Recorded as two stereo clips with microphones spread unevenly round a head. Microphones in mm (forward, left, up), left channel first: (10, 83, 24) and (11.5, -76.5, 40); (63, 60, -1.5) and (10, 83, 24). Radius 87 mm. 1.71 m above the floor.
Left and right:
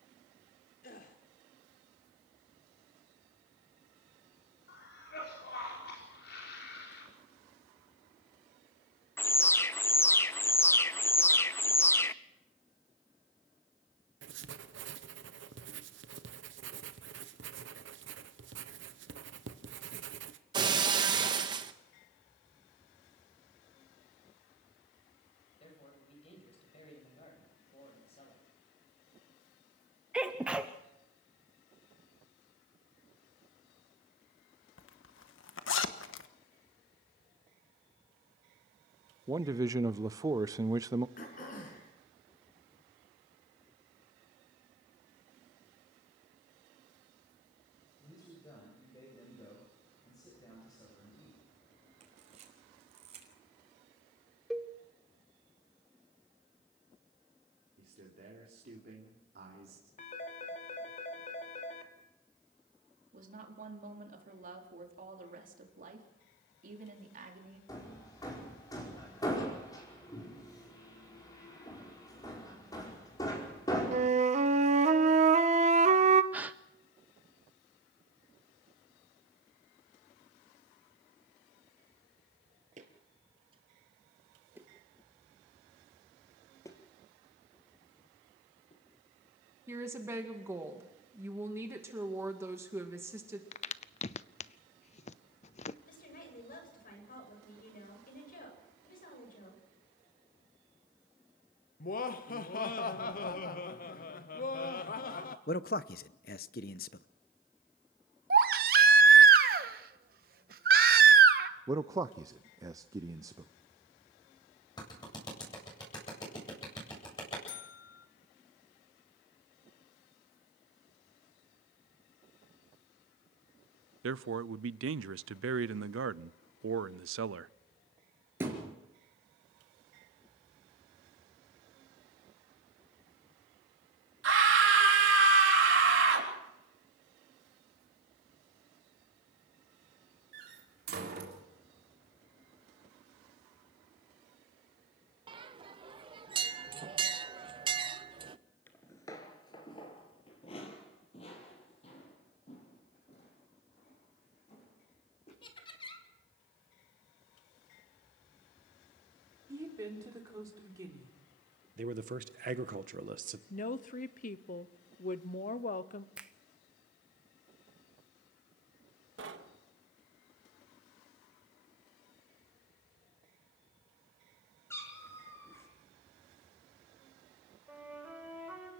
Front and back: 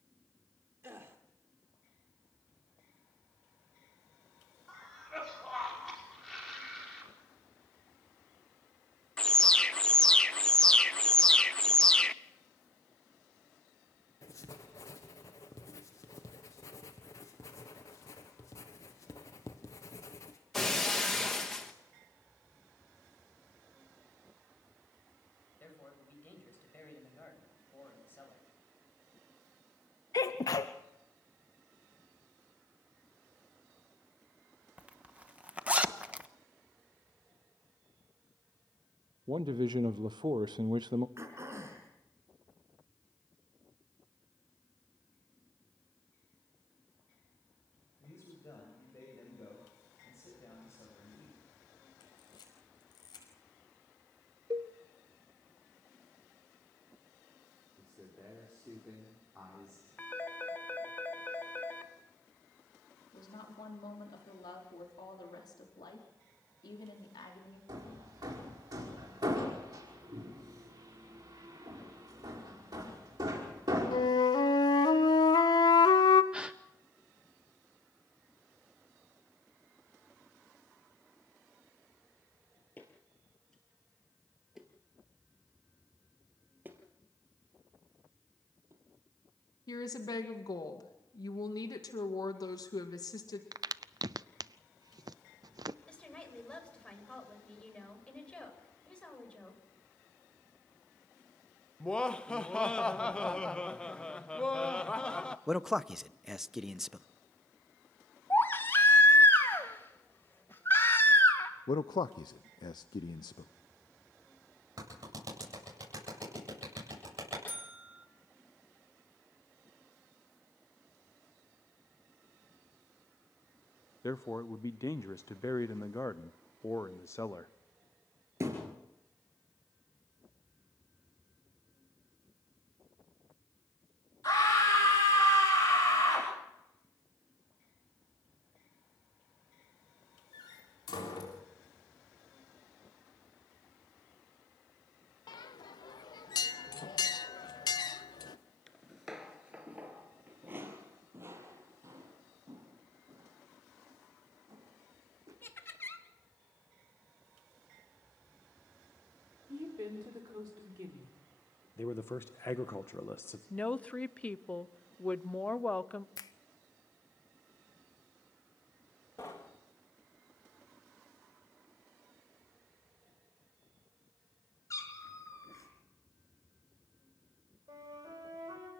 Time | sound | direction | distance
0.8 | a gasp | 130° left | 2.5 m
4.7 | a cough | 70° left | 5.5 m
9.2 | an alarm | 25° left | 0.8 m
14.2 | writing | 80° right | 1.3 m
20.5 | breaking glass | 140° right | 1.0 m
25.6 | a man speaking | 35° left | 9 m
30.1 | a sneeze | 5° right | 0.9 m
34.8 | a zipper | 105° left | 1.2 m
39.3 | a man speaking | 160° right | 0.5 m
41.2 | throat clearing | 135° left | 5 m
48.0 | a man speaking | 20° left | 8 m
52.0 | a camera shutter | 40° right | 5.5 m
54.5 | a cowbell | 175° right | 0.9 m
57.8 | a man speaking | 125° right | 3.5 m
60.0 | a phone ringing | 45° left | 2.5 m
63.1 | a woman speaking | 50° right | 4.5 m
67.7 | hammering | 160° left | 5 m
73.9 | a flute | 45° right | 1.1 m
76.3 | a gasp | 160° right | 0.6 m
82.8 | footsteps | 115° right | 2.5 m
89.7 | a woman speaking | 15° right | 2 m
93.5 | a crack | 140° left | 0.6 m
95.8 | a woman speaking | 55° left | 8.5 m
101.8 | laughter | 55° left | 1.0 m
105.5 | a man speaking | 105° left | 0.7 m
108.3 | a baby crying | 110° right | 1.1 m
111.7 | a man speaking | 20° right | 0.6 m
114.8 | a clap | 160° left | 8 m
117.5 | a buzzer | 100° left | 2.5 m
124.0 | a man speaking | 100° right | 0.5 m
128.4 | a thud | 165° right | 4 m
134.2 | a scream | 90° right | 4 m
140.3 | a door slam | 60° right | 3.5 m
145.3 | a bell | 30° right | 0.7 m
148.7 | footsteps | 165° left | 1.7 m
155.4 | laughter | 30° left | 4 m
159.5 | a woman speaking | 160° right | 4 m
161.8 | a man speaking | 105° right | 0.8 m
163.5 | a woman speaking | 50° left | 0.9 m
166.2 | a finger snap | 5° right | 1.0 m
169.2 | knocking | 105° right | 1.8 m
174.7 | a cat meowing | 15° left | 5.5 m
177.7 | a flute | 170° right | 7 m